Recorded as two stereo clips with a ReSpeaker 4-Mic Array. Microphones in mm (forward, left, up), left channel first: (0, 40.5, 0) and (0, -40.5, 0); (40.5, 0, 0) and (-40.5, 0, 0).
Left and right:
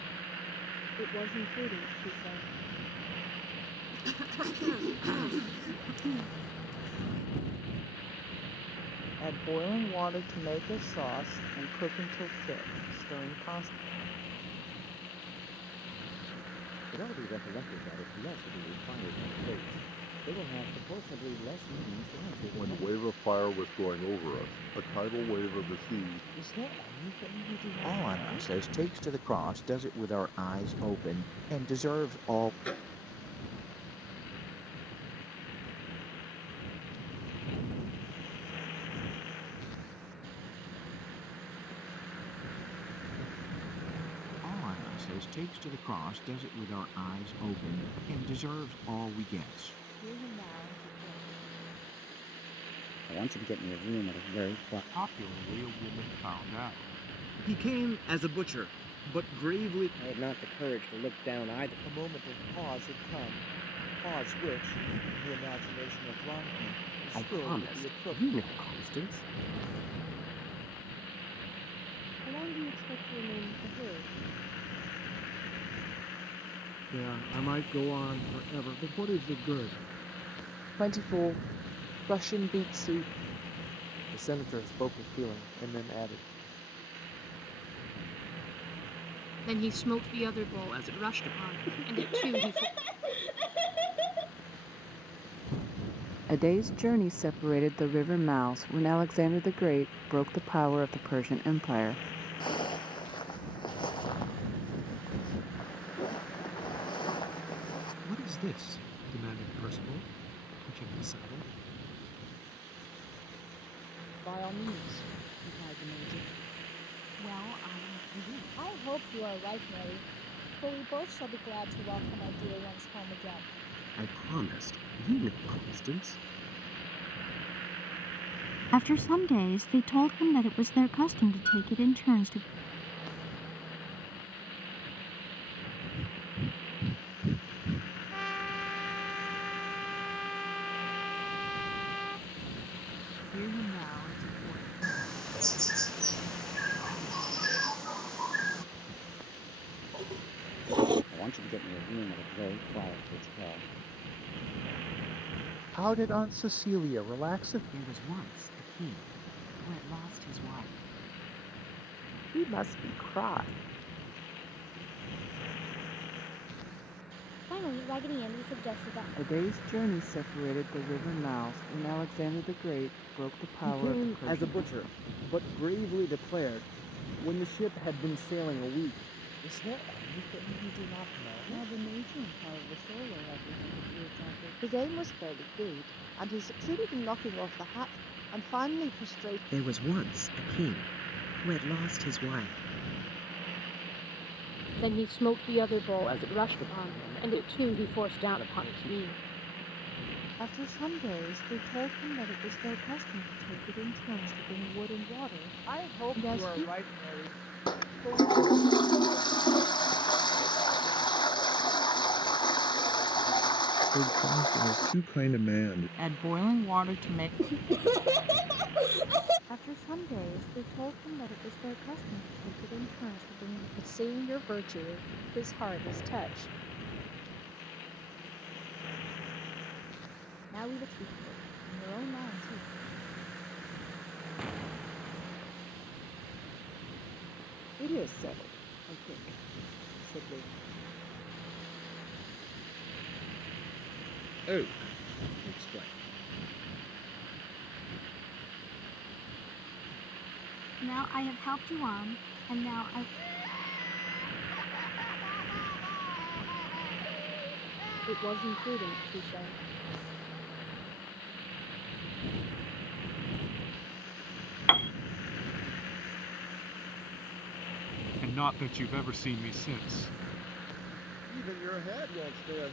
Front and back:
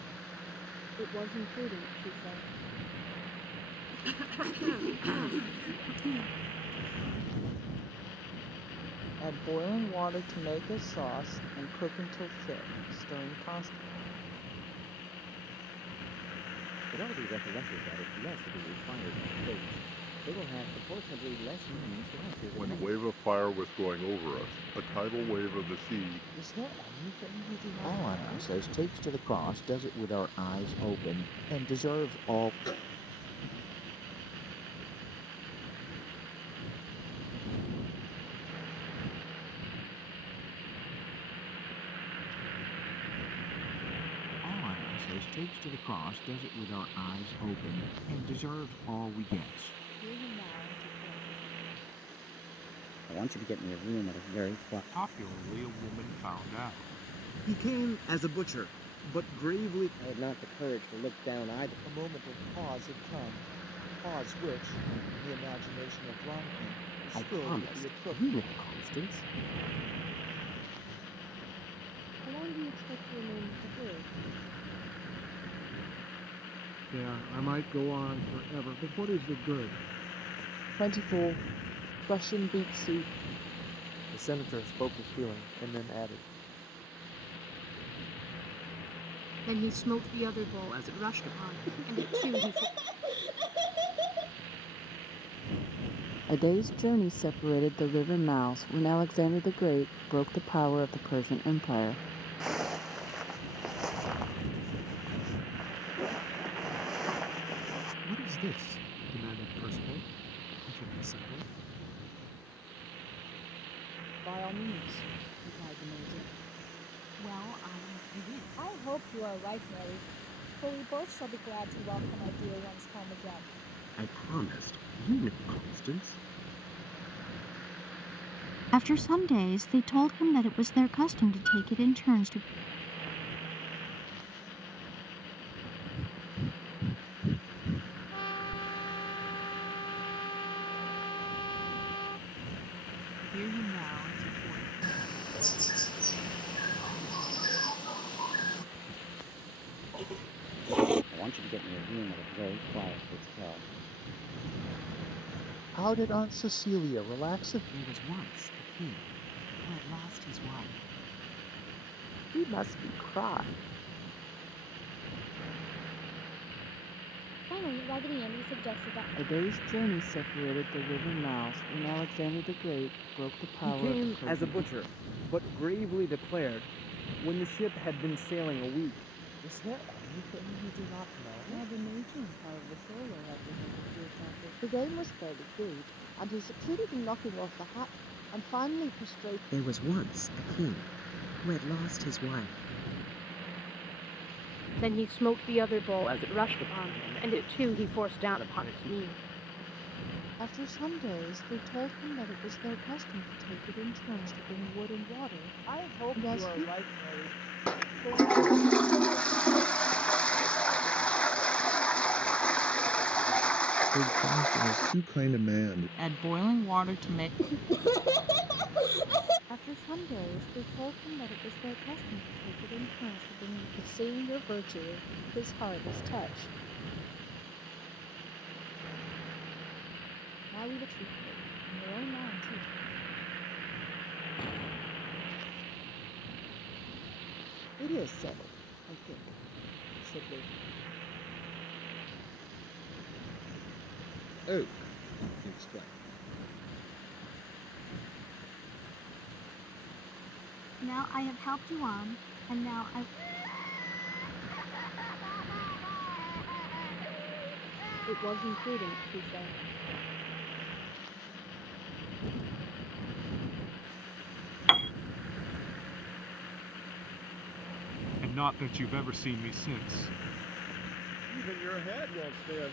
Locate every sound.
1.0 s a woman speaking: 110° left
3.9 s throat clearing: 120° right
9.2 s a woman speaking: 35° left
16.9 s a man speaking: 75° left
22.6 s a man speaking: 95° left
26.3 s a man speaking: 85° left
27.8 s a man speaking: 5° left
32.6 s a microwave: 20° left
44.4 s a man speaking: 15° right
50.0 s a woman speaking: 20° left
53.1 s a man speaking: 45° left
54.9 s a man speaking: 80° right
57.5 s a man speaking: 15° right
60.0 s a man speaking: 25° left
61.9 s a man speaking: 150° left
67.1 s a woman speaking: 15° left
72.2 s a woman speaking: 165° right
76.9 s a man speaking: 130° left
80.8 s a woman speaking: 5° right
84.1 s a man speaking: 50° left
89.5 s a woman speaking: straight behind
91.7 s laughter: 160° left
96.3 s a woman speaking: 10° right
102.4 s a zipper: 95° left
108.0 s a man speaking: 165° right
114.2 s a woman speaking: 130° left
117.2 s a woman speaking: 135° right
118.6 s a woman speaking: 50° left
124.0 s a woman speaking: 55° right
128.7 s a woman speaking: 65° left
131.4 s a flute: 70° left
135.9 s breathing: 45° right
138.1 s a trumpet: straight ahead
143.3 s a woman speaking: 100° left
144.8 s a bird: 10° left
148.7 s a toilet flushing: 105° right
151.1 s a man speaking: 110° left
155.7 s a man speaking: 20° right
157.7 s a woman speaking: 125° right
162.3 s a woman speaking: 35° left
167.5 s a woman speaking: 25° left
169.2 s a woman speaking: 30° left
173.6 s a man speaking: 60° left
179.4 s a man speaking: 115° left
181.5 s a woman speaking: 145° right
184.6 s a woman speaking: straight ahead
189.5 s a woman speaking: 10° right
194.8 s a woman speaking: 70° left
200.4 s a woman speaking: 30° left
205.7 s a woman speaking: 15° left
207.7 s a toilet flushing: 75° left
213.9 s a man speaking: 145° left
216.0 s a woman speaking: 105° right
217.4 s laughter: 45° right
219.5 s a woman speaking: 40° left
223.8 s a woman speaking: 10° left
225.9 s an explosion: 115° left
230.5 s a woman speaking: 15° left
234.4 s an explosion: 10° right
237.8 s a woman speaking: 25° left
244.5 s a man speaking: 15° right
250.8 s a woman speaking: 40° left
253.2 s crying: 50° left
258.1 s a woman speaking: 40° left
264.7 s a piano: 75° left
268.2 s a man speaking: 140° left
271.3 s a man speaking: 65° right